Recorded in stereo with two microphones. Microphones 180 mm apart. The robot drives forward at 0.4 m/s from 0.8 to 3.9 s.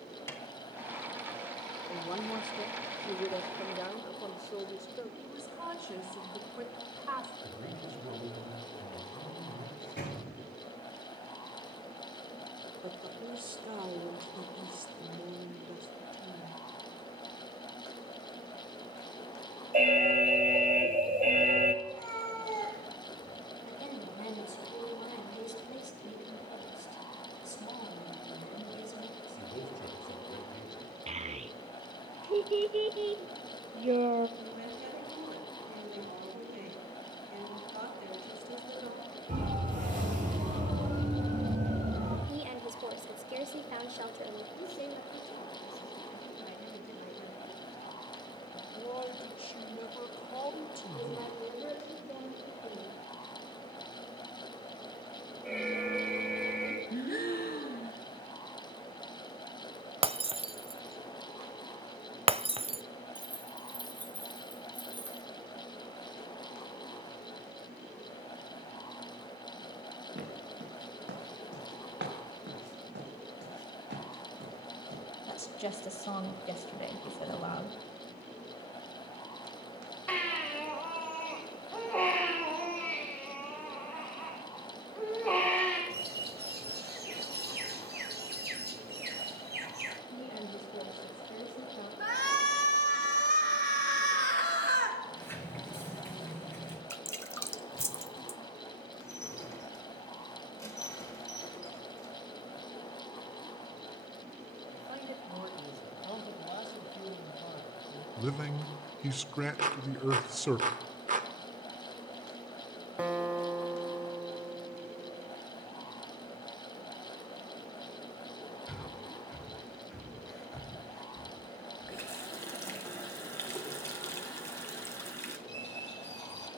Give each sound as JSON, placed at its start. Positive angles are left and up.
{"t": 0.3, "sound": "a snare drum", "side_deg": 15, "distance_m": 2.5}
{"t": 1.9, "sound": "a woman speaking", "side_deg": 25, "distance_m": 0.8}
{"t": 5.2, "sound": "a woman speaking", "side_deg": -15, "distance_m": 1.9}
{"t": 7.4, "sound": "a man speaking", "side_deg": -45, "distance_m": 3.5}
{"t": 9.8, "sound": "a door slam", "side_deg": 80, "distance_m": 5.0}
{"t": 12.8, "sound": "a woman speaking", "side_deg": -30, "distance_m": 1.4}
{"t": 19.7, "sound": "an alarm", "side_deg": -50, "distance_m": 1.8}
{"t": 21.8, "sound": "a cat meowing", "side_deg": 25, "distance_m": 6.5}
{"t": 23.7, "sound": "a woman speaking", "side_deg": 45, "distance_m": 4.5}
{"t": 29.3, "sound": "a man speaking", "side_deg": 75, "distance_m": 5.0}
{"t": 31.1, "sound": "a child speaking", "side_deg": -40, "distance_m": 0.6}
{"t": 34.4, "sound": "a woman speaking", "side_deg": -65, "distance_m": 5.0}
{"t": 39.3, "sound": "a siren", "side_deg": -50, "distance_m": 9.5}
{"t": 42.3, "sound": "a woman speaking", "side_deg": -40, "distance_m": 1.1}
{"t": 44.5, "sound": "a woman speaking", "side_deg": 55, "distance_m": 3.5}
{"t": 48.5, "sound": "a man speaking", "side_deg": 30, "distance_m": 1.2}
{"t": 50.9, "sound": "a woman speaking", "side_deg": 15, "distance_m": 8.0}
{"t": 55.4, "sound": "an alarm", "side_deg": 0, "distance_m": 4.0}
{"t": 56.9, "sound": "a gasp", "side_deg": 60, "distance_m": 2.0}
{"t": 60.0, "sound": "breaking glass", "side_deg": -30, "distance_m": 0.5}
{"t": 63.1, "sound": "keys jangling", "side_deg": 10, "distance_m": 3.5}
{"t": 70.2, "sound": "footsteps", "side_deg": -80, "distance_m": 6.0}
{"t": 75.3, "sound": "a woman speaking", "side_deg": 35, "distance_m": 2.0}
{"t": 80.1, "sound": "a baby crying", "side_deg": 10, "distance_m": 6.0}
{"t": 85.9, "sound": "a bird", "side_deg": -65, "distance_m": 1.0}
{"t": 90.1, "sound": "a woman speaking", "side_deg": 60, "distance_m": 2.0}
{"t": 92.0, "sound": "a shout", "side_deg": -75, "distance_m": 4.5}
{"t": 95.1, "sound": "a sliding door", "side_deg": 15, "distance_m": 3.5}
{"t": 96.9, "sound": "dripping", "side_deg": 15, "distance_m": 0.8}
{"t": 99.0, "sound": "dishes clattering", "side_deg": 15, "distance_m": 3.0}
{"t": 104.7, "sound": "a man speaking", "side_deg": -35, "distance_m": 1.9}
{"t": 106.0, "sound": "a man speaking", "side_deg": 45, "distance_m": 2.5}
{"t": 108.2, "sound": "a man speaking", "side_deg": 0, "distance_m": 0.8}
{"t": 109.6, "sound": "a clap", "side_deg": -45, "distance_m": 0.9}
{"t": 113.0, "sound": "a guitar", "side_deg": -10, "distance_m": 0.7}
{"t": 118.7, "sound": "breathing", "side_deg": 0, "distance_m": 1.3}
{"t": 121.9, "sound": "a running tap", "side_deg": 15, "distance_m": 1.9}
{"t": 125.5, "sound": "a bird", "side_deg": 90, "distance_m": 3.5}